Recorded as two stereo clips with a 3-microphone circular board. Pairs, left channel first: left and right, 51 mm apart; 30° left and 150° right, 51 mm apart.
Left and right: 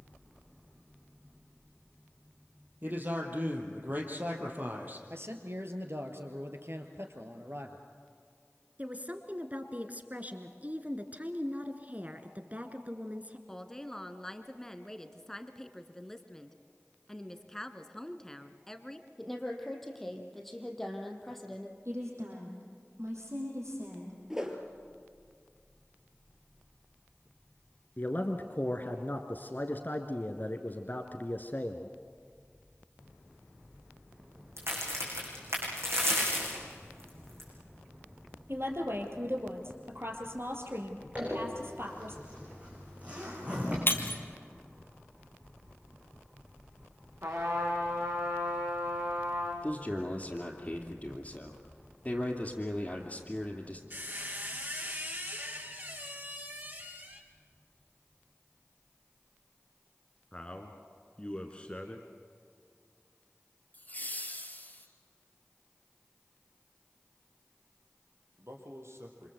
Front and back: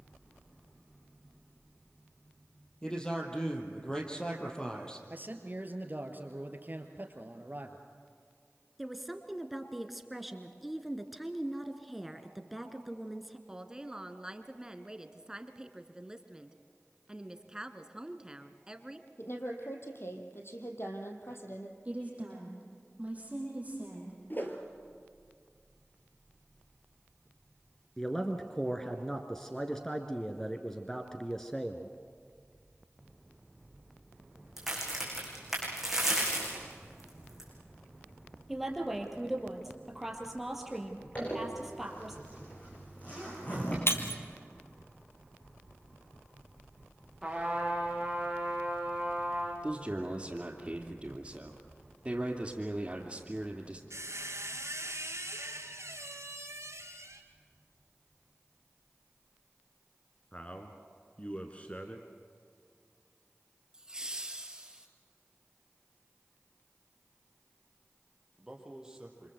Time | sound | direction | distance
2.8 | a man speaking | 45° right | 3.5 m
5.1 | a man speaking | 105° right | 2.5 m
8.8 | a woman speaking | 60° right | 1.6 m
13.5 | a woman speaking | 155° left | 1.5 m
19.2 | a woman speaking | 5° left | 3.5 m
21.9 | a woman speaking | 90° right | 5.5 m
24.3 | a whoosh | 10° right | 2.5 m
28.0 | a man speaking | 105° left | 1.5 m
34.6 | a crack | 65° right | 8.5 m
38.5 | a woman speaking | 65° right | 3.5 m
41.1 | a zipper | 30° right | 7.5 m
43.9 | breaking glass | 55° left | 2 m
47.2 | a trumpet | 65° right | 6 m
49.6 | a man speaking | 145° left | 2.5 m
53.9 | a squeak | 135° right | 5 m
60.3 | a man speaking | 50° left | 1.8 m
63.7 | laughter | 140° left | 2.5 m
68.4 | a man speaking | 75° right | 4.5 m